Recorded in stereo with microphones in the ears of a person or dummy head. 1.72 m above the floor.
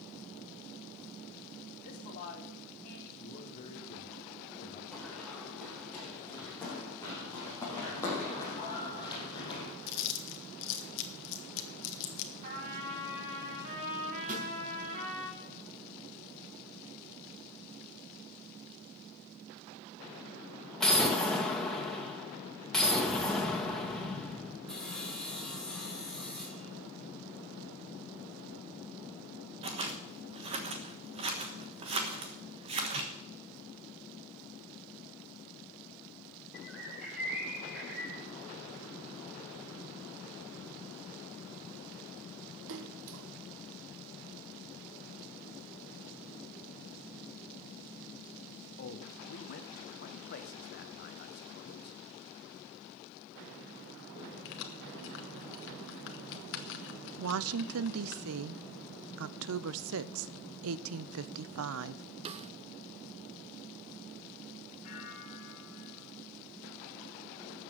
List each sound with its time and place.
1.8 s a woman speaking: 40° left (ahead or behind), 4.5 m
3.2 s a man speaking: 30° left (ahead or behind), 2 m
4.9 s running footsteps: 5° right (ahead or behind), 8 m; by 9.7 s 25° left (ahead or behind), 3.5 m
9.9 s chewing: 65° left (ahead or behind), 1.3 m
12.4 s a trumpet: 50° right (ahead or behind), 3 m
14.3 s a snare drum: 40° right (ahead or behind), 3.5 m
20.8 s an explosion: 15° left (ahead or behind), 1.8 m
24.7 s sawing: 15° left (ahead or behind), 1.7 m
29.6 s scissors: 40° right (ahead or behind), 1.2 m
36.5 s a bird: 5° left (ahead or behind), 2 m
42.7 s a splash: 65° right (ahead or behind), 0.9 m
48.8 s a man speaking: 50° left (ahead or behind), 1.5 m
54.5 s keys jangling: 60° left (ahead or behind), 1.3 m
57.2 s a woman speaking: 75° right (ahead or behind), 0.6 m
62.2 s a snare drum: 30° right (ahead or behind), 0.5 m
64.8 s a bell: 35° left (ahead or behind), 4 m